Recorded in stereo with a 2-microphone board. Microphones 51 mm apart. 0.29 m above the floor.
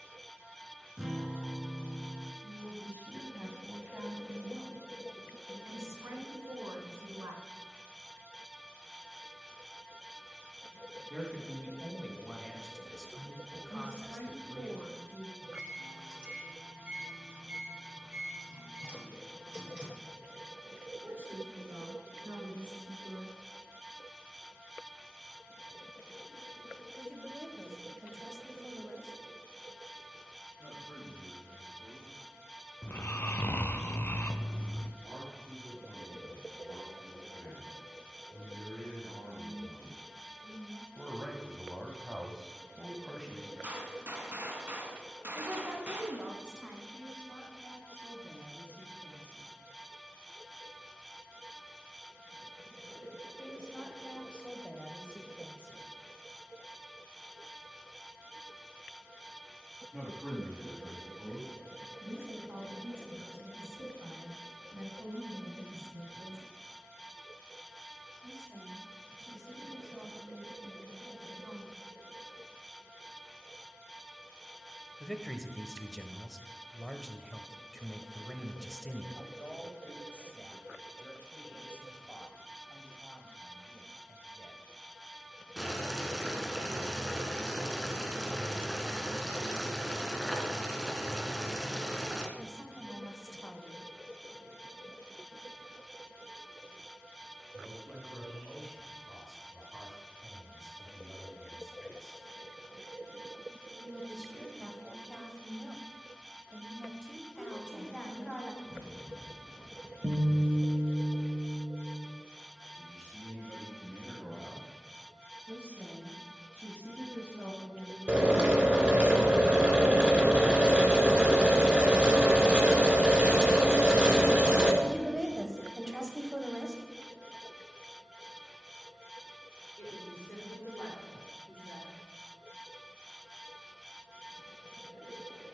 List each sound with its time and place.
1.0 s a guitar: 10° right (ahead or behind), 1.1 m
2.4 s a woman speaking: 25° right (ahead or behind), 2 m
5.7 s a woman speaking: 60° right (ahead or behind), 2.5 m
11.1 s a man speaking: 5° left (ahead or behind), 2.5 m
13.7 s a woman speaking: 20° left (ahead or behind), 5 m
15.4 s a microwave: 20° right (ahead or behind), 2 m
21.0 s a woman speaking: 45° right (ahead or behind), 4 m
27.0 s a woman speaking: 15° right (ahead or behind), 1.2 m
30.6 s a man speaking: 60° left (ahead or behind), 4 m
32.8 s snoring: 45° left (ahead or behind), 0.6 m
35.0 s a man speaking: 40° left (ahead or behind), 4.5 m
39.3 s a woman speaking: 45° right (ahead or behind), 1.4 m
41.0 s a man speaking: 5° right (ahead or behind), 1.5 m
43.6 s a gunshot: 35° right (ahead or behind), 1.4 m
45.4 s a woman speaking: 15° right (ahead or behind), 2 m
46.9 s a woman speaking: 30° left (ahead or behind), 2.5 m
53.4 s a woman speaking: 20° left (ahead or behind), 1.0 m
59.9 s a man speaking: 5° right (ahead or behind), 2.5 m
62.0 s a woman speaking: 55° right (ahead or behind), 3 m
68.2 s a woman speaking: 5° right (ahead or behind), 2.5 m
75.0 s a man speaking: 10° left (ahead or behind), 0.9 m
79.2 s a man speaking: 35° left (ahead or behind), 1.3 m
85.6 s boiling: 10° right (ahead or behind), 1.4 m
92.4 s a woman speaking: 10° left (ahead or behind), 1.2 m
97.5 s a man speaking: 5° left (ahead or behind), 4.5 m
103.7 s a woman speaking: centre (ahead or behind), 1.6 m
107.3 s a woman speaking: 15° left (ahead or behind), 2 m
108.7 s a crack: 55° right (ahead or behind), 1.4 m
110.0 s a guitar: 45° right (ahead or behind), 2.5 m
112.8 s a man speaking: 20° left (ahead or behind), 5 m
115.4 s a woman speaking: 25° right (ahead or behind), 5.5 m
118.1 s a drill: 20° right (ahead or behind), 2 m
124.8 s a woman speaking: 15° right (ahead or behind), 1.4 m
129.8 s a woman speaking: 55° left (ahead or behind), 5 m